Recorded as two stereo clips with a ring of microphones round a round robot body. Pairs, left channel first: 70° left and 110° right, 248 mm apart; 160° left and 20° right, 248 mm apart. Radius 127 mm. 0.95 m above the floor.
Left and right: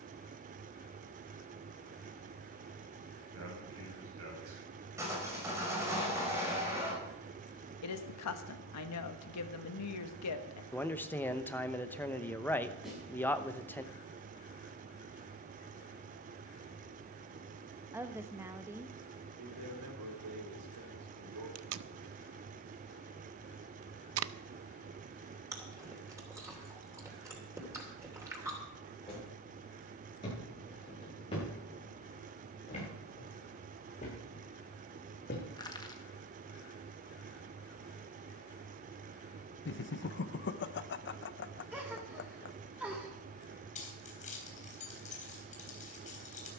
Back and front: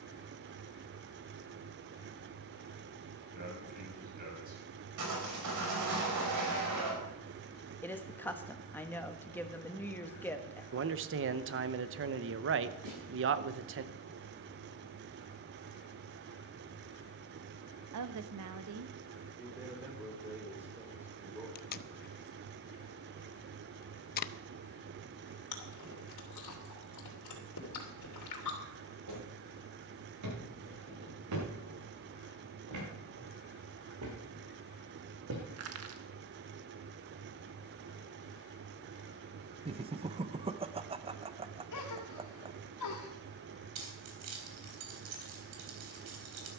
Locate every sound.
3.3 s a man speaking: 80° right, 6.5 m
5.0 s sawing: 35° right, 5.5 m
7.8 s a woman speaking: 75° left, 1.3 m
10.7 s a man speaking: 15° right, 0.8 m
12.8 s a snare drum: 25° right, 6.5 m
17.9 s a woman speaking: 30° right, 0.9 m
19.4 s a man speaking: 105° right, 4 m
21.6 s tape being pulled: 150° right, 0.5 m
25.5 s chewing: 170° left, 3 m
29.1 s footsteps: 5° right, 9.5 m; by 35.5 s 15° left, 3.5 m
35.6 s crushing: 5° right, 1.5 m
39.6 s laughter: 40° left, 0.7 m
41.7 s a gasp: 165° left, 3 m
43.8 s keys jangling: 5° left, 3.5 m